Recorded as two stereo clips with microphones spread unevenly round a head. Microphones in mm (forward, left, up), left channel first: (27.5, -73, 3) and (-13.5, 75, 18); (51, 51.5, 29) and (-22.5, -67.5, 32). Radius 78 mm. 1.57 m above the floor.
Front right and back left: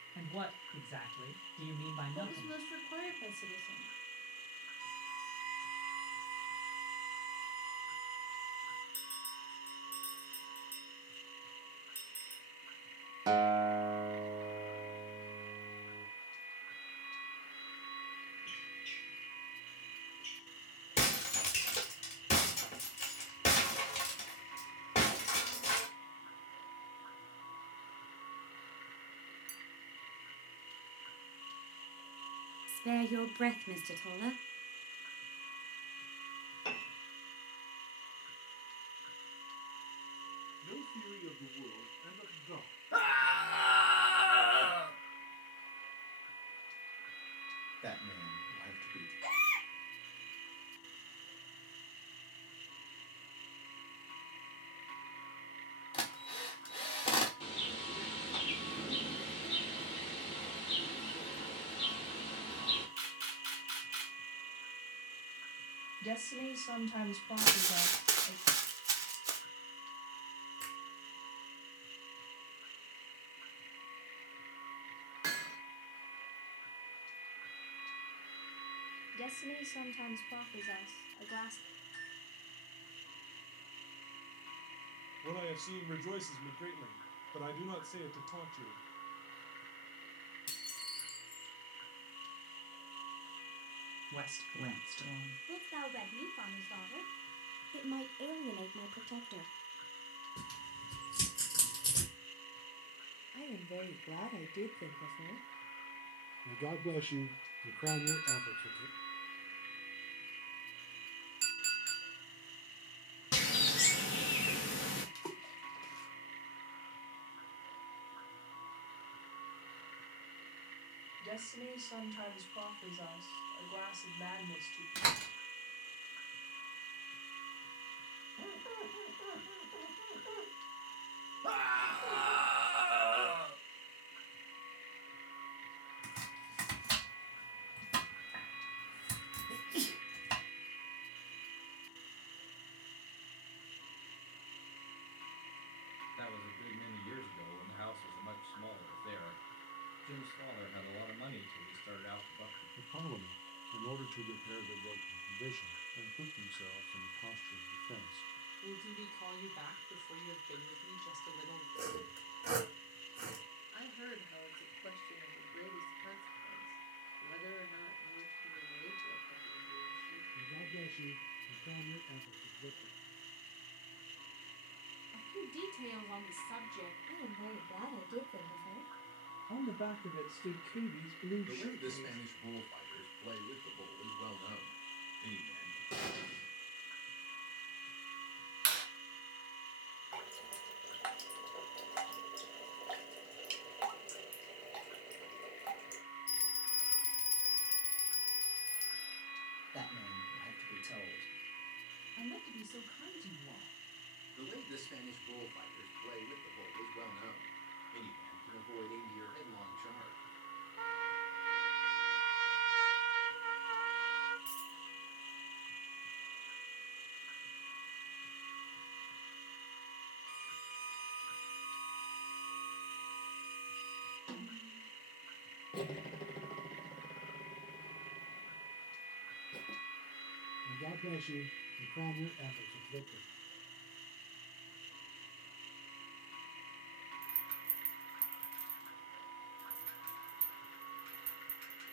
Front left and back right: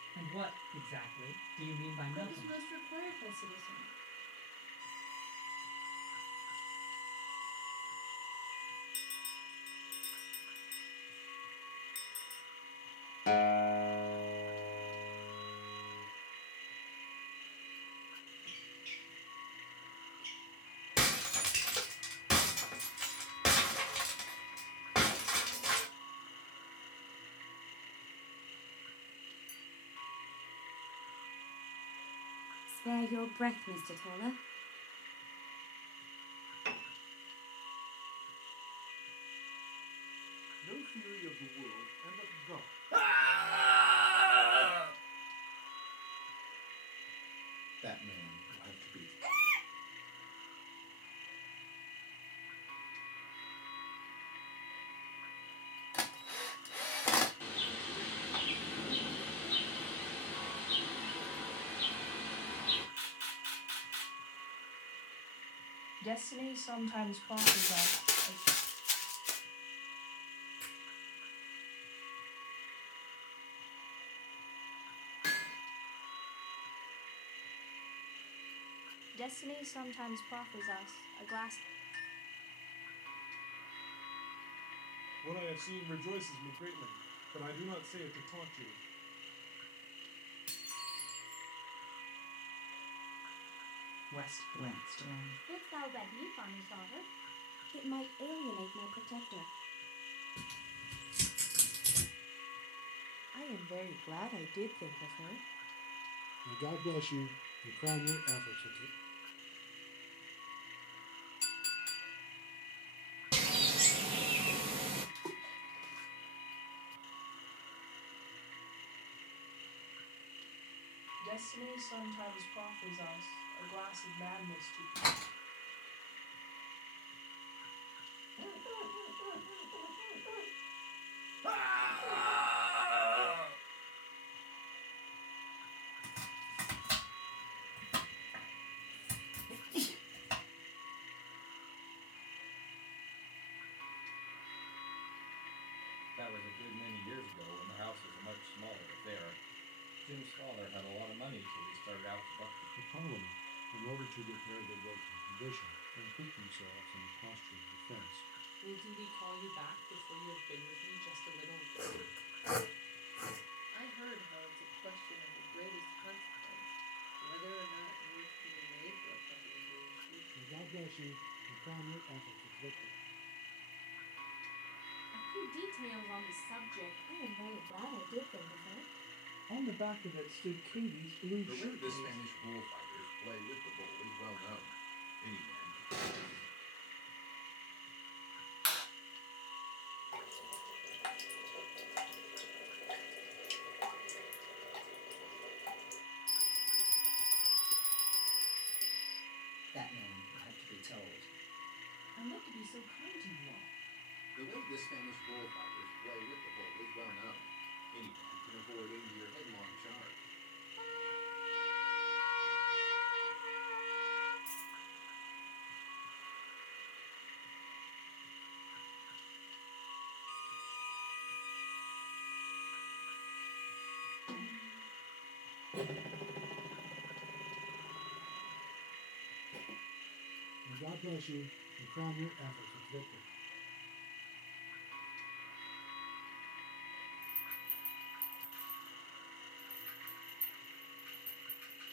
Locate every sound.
0.1 s a man speaking: 160° right, 1.6 m
2.1 s a woman speaking: 165° right, 1.3 m
4.8 s a violin: 110° left, 1.6 m
8.9 s a bell: 5° left, 0.6 m
13.3 s a guitar: 55° left, 0.5 m
18.4 s a squeak: 120° right, 1.5 m
21.0 s breaking glass: 40° right, 1.5 m
29.5 s a clink: 115° left, 0.5 m
32.7 s a woman speaking: 130° left, 0.5 m
36.6 s a piano: 140° right, 0.8 m
40.6 s a man speaking: 50° right, 0.9 m
42.9 s a scream: 90° right, 1.5 m
47.8 s a man speaking: 175° right, 1.8 m
49.2 s a baby crying: 105° right, 1.2 m
55.9 s a drill: 15° right, 0.8 m
57.4 s a bird: 20° right, 1.1 m
63.0 s a camera shutter: 170° left, 2 m
66.0 s a woman speaking: 20° right, 1.3 m
67.4 s crumpling: 50° left, 0.7 m
70.6 s a finger snap: 175° left, 1.9 m
75.2 s hammering: 55° left, 0.8 m
79.1 s a woman speaking: 30° right, 0.6 m
80.6 s a microwave: 130° right, 1.4 m
85.2 s a man speaking: 165° left, 0.7 m
90.5 s dishes clattering: 50° right, 0.5 m
94.1 s a woman speaking: 130° left, 0.6 m
95.5 s a woman speaking: 155° left, 1.1 m
97.7 s a woman speaking: 115° left, 0.6 m
100.4 s tearing paper: 135° right, 1.6 m
103.3 s a woman speaking: 30° right, 0.6 m
106.5 s a man speaking: 5° left, 0.7 m
107.9 s a clink: 120° left, 2 m
113.3 s a bird: 70° right, 0.9 m
115.2 s a splash: 115° right, 0.7 m
121.2 s a woman speaking: 175° left, 2 m
125.0 s a door slam: 120° left, 1.6 m
128.4 s a squeak: 170° left, 2 m
131.4 s a scream: 170° left, 1.1 m
136.0 s chopping: 170° left, 2 m
139.5 s a sneeze: 125° left, 1.5 m
146.2 s a man speaking: 85° right, 1.7 m
152.8 s a man speaking: 165° right, 0.6 m
158.6 s a woman speaking: 175° left, 1.7 m
161.8 s sawing: 135° left, 1.6 m
163.7 s a woman speaking: 95° right, 1.2 m
170.3 s a man speaking: 60° right, 0.6 m
175.1 s a woman speaking: 165° left, 1.7 m
177.1 s a woman speaking: 165° left, 1.5 m
179.5 s a woman speaking: 95° right, 0.9 m
181.5 s a man speaking: 165° left, 2.0 m
185.9 s a gunshot: 115° right, 1.3 m
188.7 s a clap: 145° left, 1.0 m
190.1 s dripping: 35° left, 0.9 m
196.3 s a bell: 30° right, 0.6 m
199.7 s a man speaking: 175° right, 1.8 m
202.2 s a woman speaking: 175° left, 1.0 m
204.4 s a man speaking: 120° left, 1.7 m
210.8 s a trumpet: 115° left, 0.5 m
214.5 s a dropped coin: 175° right, 2.0 m
220.3 s a violin: 130° left, 0.7 m
224.3 s a snare drum: 130° left, 2 m
225.7 s cutlery clinking: 75° right, 0.6 m
230.7 s a man speaking: 130° right, 0.8 m
237.2 s a rattle: 160° left, 0.7 m